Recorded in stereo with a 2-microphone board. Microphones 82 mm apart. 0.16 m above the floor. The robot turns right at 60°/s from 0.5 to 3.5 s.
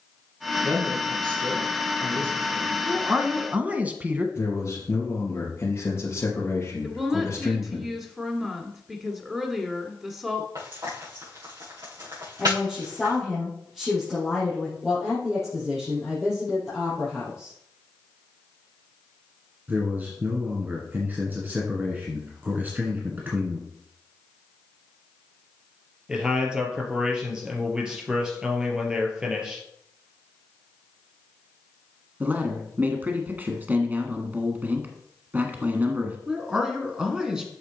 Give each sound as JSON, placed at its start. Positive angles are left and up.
{"t": 0.6, "sound": "a woman speaking", "azimuth_deg": -25, "distance_m": 3.5}
{"t": 2.9, "sound": "a man speaking", "side_deg": -20, "distance_m": 1.0}
{"t": 4.3, "sound": "a man speaking", "side_deg": 35, "distance_m": 4.0}
{"t": 6.8, "sound": "a woman speaking", "side_deg": -5, "distance_m": 1.3}
{"t": 10.6, "sound": "frying", "side_deg": -55, "distance_m": 5.5}
{"t": 12.4, "sound": "a woman speaking", "side_deg": -5, "distance_m": 3.5}
{"t": 14.8, "sound": "a woman speaking", "side_deg": -10, "distance_m": 4.5}
{"t": 19.7, "sound": "a man speaking", "side_deg": -25, "distance_m": 1.6}
{"t": 26.1, "sound": "a man speaking", "side_deg": -10, "distance_m": 2.5}
{"t": 32.2, "sound": "a man speaking", "side_deg": -25, "distance_m": 1.3}
{"t": 36.3, "sound": "a man speaking", "side_deg": -10, "distance_m": 2.0}